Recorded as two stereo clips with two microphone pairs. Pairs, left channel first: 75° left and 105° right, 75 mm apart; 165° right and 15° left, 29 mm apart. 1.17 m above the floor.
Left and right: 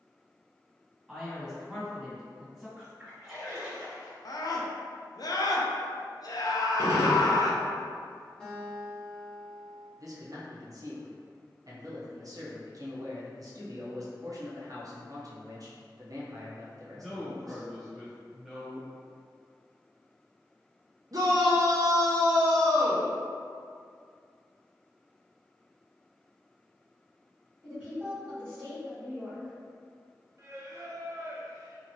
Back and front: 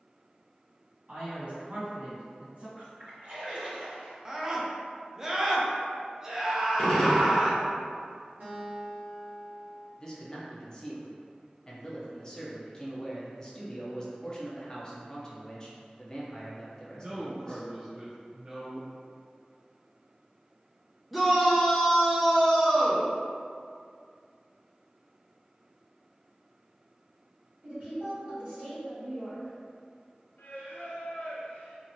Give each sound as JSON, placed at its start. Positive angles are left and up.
{"t": 1.1, "sound": "a man speaking", "azimuth_deg": -25, "distance_m": 1.8}
{"t": 2.8, "sound": "a splash", "azimuth_deg": -25, "distance_m": 1.8}
{"t": 4.2, "sound": "a scream", "azimuth_deg": 85, "distance_m": 0.5}
{"t": 6.8, "sound": "a gunshot", "azimuth_deg": -95, "distance_m": 1.3}
{"t": 8.4, "sound": "a guitar", "azimuth_deg": 0, "distance_m": 1.2}
{"t": 10.0, "sound": "a man speaking", "azimuth_deg": -110, "distance_m": 0.7}
{"t": 16.9, "sound": "a man speaking", "azimuth_deg": -10, "distance_m": 0.7}
{"t": 21.1, "sound": "a shout", "azimuth_deg": -75, "distance_m": 0.5}
{"t": 27.6, "sound": "a woman speaking", "azimuth_deg": -35, "distance_m": 1.5}
{"t": 30.4, "sound": "singing", "azimuth_deg": -155, "distance_m": 0.5}